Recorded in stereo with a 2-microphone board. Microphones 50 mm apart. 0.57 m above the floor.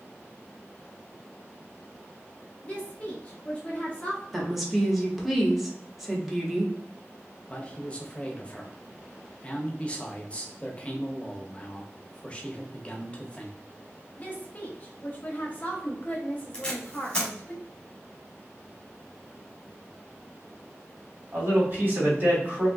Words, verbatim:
This speech, which would have soft... That must be as you please, said Beauty. But he was afraid of her. And besides, there came a lull now, for she had begun to think. This speech, which would have softened good Missus Lynde's heart, a little piece of a dead crook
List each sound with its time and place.
2.6 s a woman speaking: 30° left (ahead or behind), 1.2 m
4.3 s a woman speaking: 5° right (ahead or behind), 0.9 m
7.5 s a man speaking: 25° left (ahead or behind), 0.7 m
14.2 s a woman speaking: 35° left (ahead or behind), 0.8 m
16.5 s tape being pulled: 20° left (ahead or behind), 1.1 m
21.3 s a man speaking: 40° right (ahead or behind), 1.7 m